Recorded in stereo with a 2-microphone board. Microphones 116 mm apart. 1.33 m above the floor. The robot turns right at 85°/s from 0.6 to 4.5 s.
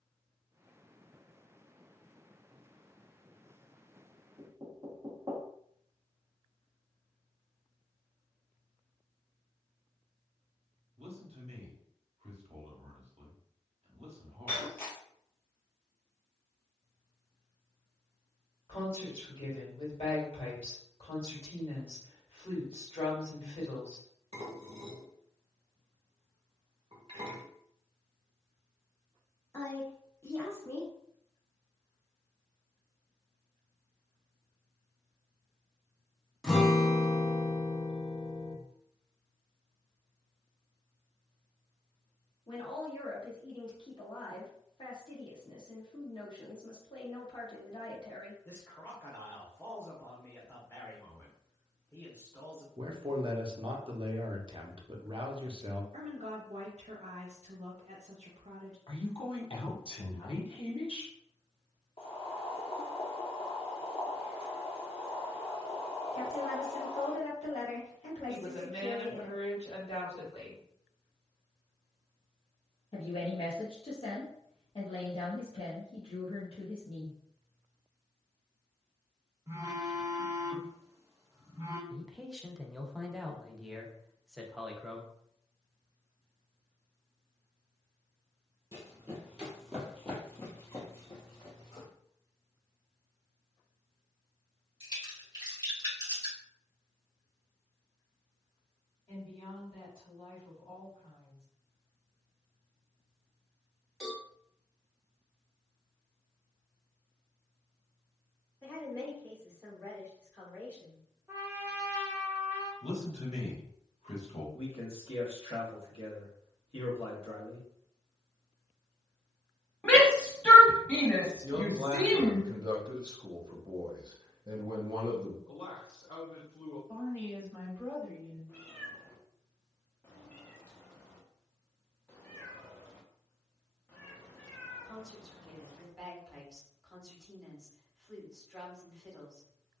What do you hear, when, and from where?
4.4 s knocking: 25° right (ahead or behind), 0.6 m; by 5.5 s 35° right (ahead or behind), 0.6 m
11.0 s a man speaking: 65° right (ahead or behind), 0.9 m
14.5 s breaking glass: 20° left (ahead or behind), 1.4 m
18.7 s a woman speaking: 55° left (ahead or behind), 1.8 m
24.3 s dishes clattering: 55° right (ahead or behind), 1.0 m
29.5 s a woman speaking: 25° left (ahead or behind), 1.2 m
36.4 s a guitar: 5° left (ahead or behind), 0.8 m
42.5 s a woman speaking: 45° left (ahead or behind), 0.9 m
48.5 s a man speaking: 20° left (ahead or behind), 1.1 m
52.8 s a man speaking: 45° right (ahead or behind), 0.6 m
55.9 s a woman speaking: 75° right (ahead or behind), 0.5 m
58.9 s a woman speaking: 50° left (ahead or behind), 0.9 m
62.0 s boiling: 55° left (ahead or behind), 0.7 m
66.1 s a woman speaking: 85° left, 1.3 m
68.3 s a woman speaking: 60° left (ahead or behind), 1.4 m
72.9 s a woman speaking: 50° left (ahead or behind), 0.7 m
79.5 s a phone buzzing: 25° right (ahead or behind), 0.8 m
81.9 s a man speaking: 5° right (ahead or behind), 0.7 m
88.7 s running footsteps: 20° right (ahead or behind), 1.6 m; by 91.9 s 40° left (ahead or behind), 1.9 m
94.8 s a crack: 40° left (ahead or behind), 1.9 m
99.1 s a woman speaking: 55° left (ahead or behind), 1.9 m
104.0 s a cowbell: centre (ahead or behind), 1.8 m
108.6 s a woman speaking: 20° left (ahead or behind), 1.4 m
111.3 s a trumpet: 20° right (ahead or behind), 0.9 m
112.8 s a man speaking: 75° left (ahead or behind), 1.4 m
114.5 s a man speaking: 55° left (ahead or behind), 1.3 m
119.8 s a shout: 15° left (ahead or behind), 1.1 m
121.4 s a man speaking: 35° right (ahead or behind), 0.8 m
125.5 s a man speaking: 65° left (ahead or behind), 1.2 m
126.9 s a woman speaking: 15° left (ahead or behind), 1.6 m
128.5 s a cat meowing: 15° left (ahead or behind), 0.8 m
134.8 s a woman speaking: 5° left (ahead or behind), 1.4 m